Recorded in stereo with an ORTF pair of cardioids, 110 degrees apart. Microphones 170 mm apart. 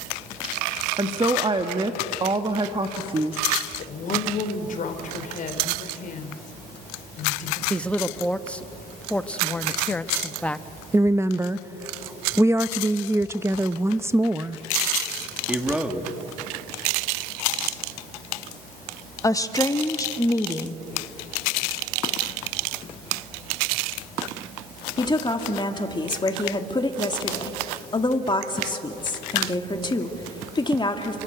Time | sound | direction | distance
1.0 | a woman speaking | 30° right | 1.3 m
3.8 | a woman speaking | 50° left | 4 m
7.7 | a man speaking | 5° left | 1.2 m
10.9 | a woman speaking | 15° right | 0.7 m
15.5 | a man speaking | 5° right | 2.5 m
19.2 | a woman speaking | 20° left | 1.4 m
25.0 | a woman speaking | 25° left | 2 m